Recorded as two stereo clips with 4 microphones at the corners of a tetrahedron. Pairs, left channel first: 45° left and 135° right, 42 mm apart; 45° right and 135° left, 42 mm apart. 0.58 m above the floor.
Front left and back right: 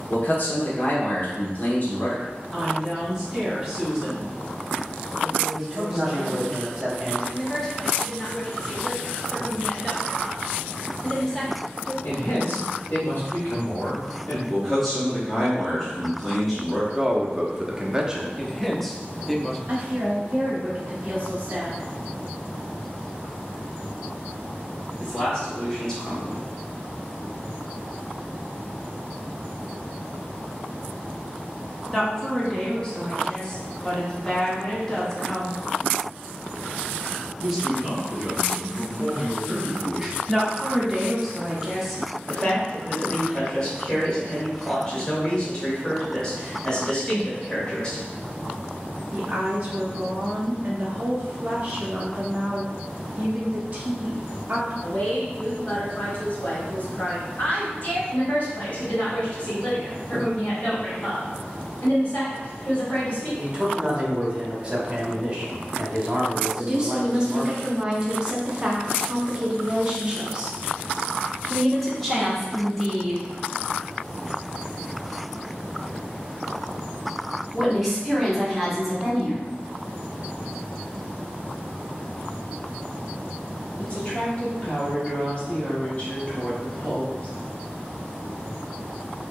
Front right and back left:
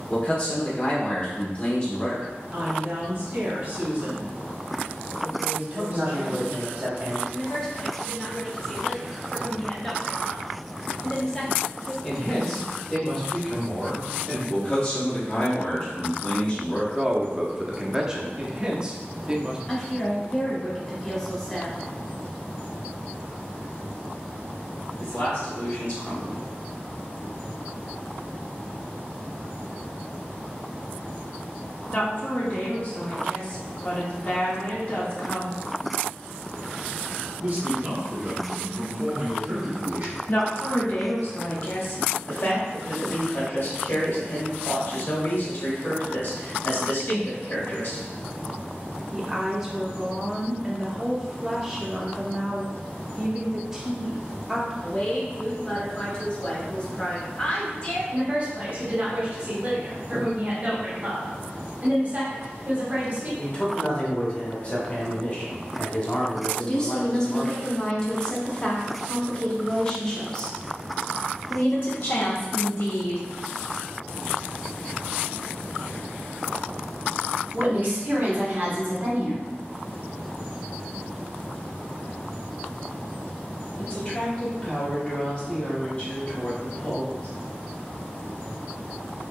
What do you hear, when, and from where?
0.1 s a man speaking: 15° left, 1.2 m
2.5 s a woman speaking: 140° left, 1.7 m
5.6 s a man speaking: 150° left, 1.3 m
7.3 s a woman speaking: 10° right, 0.9 m
12.0 s a man speaking: 40° left, 1.4 m
14.5 s a man speaking: 40° right, 1.2 m
16.9 s a man speaking: 175° left, 0.6 m
18.4 s a man speaking: 120° left, 0.6 m
19.7 s a woman speaking: 110° right, 1.2 m
25.0 s a man speaking: 25° right, 2.0 m
31.9 s a woman speaking: 20° right, 1.2 m
37.4 s a man speaking: 140° left, 1.2 m
40.3 s a woman speaking: 50° right, 1.0 m
42.3 s a man speaking: 20° right, 1.9 m
49.1 s a woman speaking: 150° right, 0.6 m
54.8 s a woman speaking: 10° left, 1.4 m
58.1 s a woman speaking: 80° left, 2.0 m
63.4 s a man speaking: 80° right, 1.2 m
66.6 s a woman speaking: 90° right, 0.9 m
71.5 s a woman speaking: 40° right, 0.9 m
77.5 s a woman speaking: 135° left, 1.8 m
83.8 s a woman speaking: straight ahead, 1.7 m